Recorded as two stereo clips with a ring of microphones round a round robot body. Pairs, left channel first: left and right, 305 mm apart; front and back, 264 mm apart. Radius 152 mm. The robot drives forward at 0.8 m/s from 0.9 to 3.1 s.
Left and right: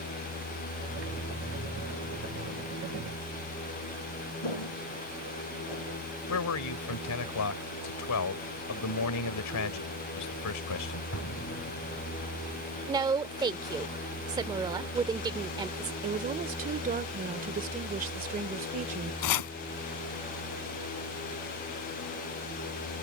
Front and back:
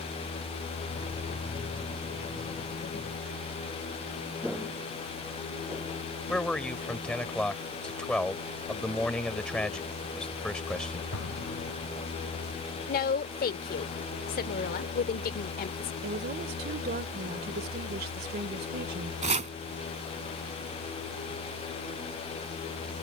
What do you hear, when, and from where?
4.4 s footsteps: 95° left
6.3 s a man speaking: 85° left
11.1 s an explosion: 35° left
12.9 s a woman speaking: 25° right
16.0 s a woman speaking: 140° right
19.2 s chopping: 115° left